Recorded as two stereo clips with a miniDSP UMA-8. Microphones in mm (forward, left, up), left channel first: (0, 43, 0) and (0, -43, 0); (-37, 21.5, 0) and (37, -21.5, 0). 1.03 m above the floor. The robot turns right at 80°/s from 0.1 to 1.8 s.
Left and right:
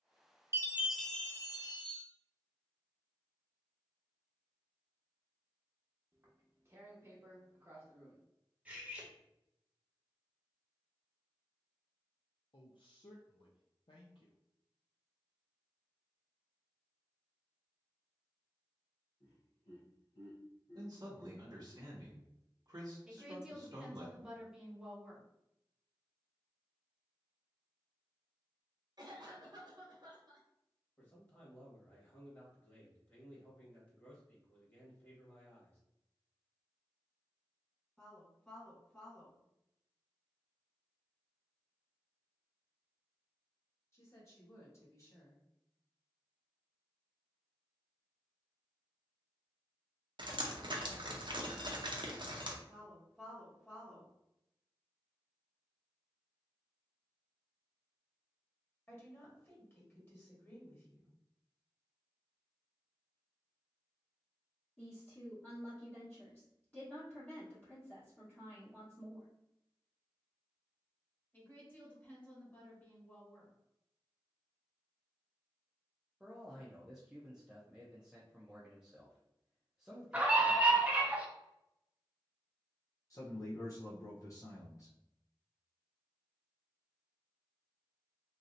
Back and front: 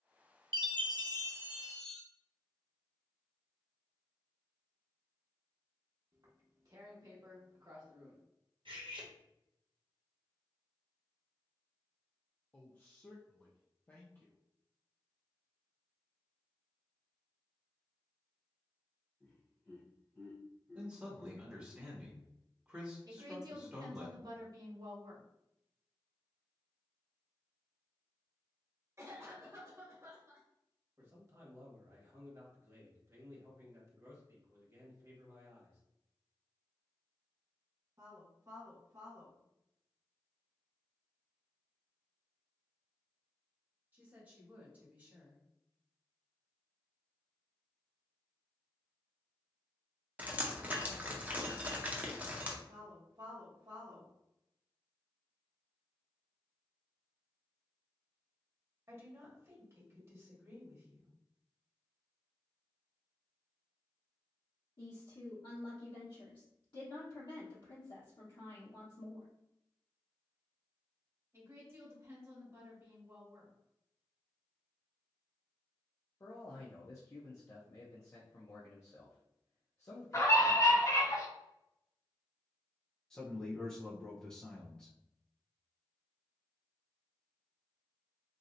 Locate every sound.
0.5 s a chime: 35° right, 0.5 m; by 2.0 s 65° left, 0.5 m
6.1 s tearing paper: 45° right, 0.9 m
8.7 s cutlery clinking: 15° right, 0.8 m
12.5 s a woman speaking: 80° left, 0.5 m
19.2 s laughter: 75° left, 1.1 m
20.8 s a man speaking: 95° right, 0.9 m
23.1 s a woman speaking: 10° right, 0.8 m
29.0 s a cough: 80° right, 1.1 m
31.0 s a man speaking: 25° left, 1.5 m
38.0 s a woman speaking: 10° left, 1.5 m
43.9 s a woman speaking: 40° left, 1.5 m
50.2 s dripping: 100° right, 0.6 m
52.7 s a woman speaking: 5° left, 0.8 m
58.9 s a woman speaking: 30° left, 1.6 m
64.8 s a woman speaking: 165° left, 1.1 m
71.3 s a woman speaking: 25° left, 1.5 m
76.2 s a man speaking: 170° right, 0.5 m
80.1 s a scream: 160° right, 0.7 m
83.1 s a man speaking: 75° left, 0.6 m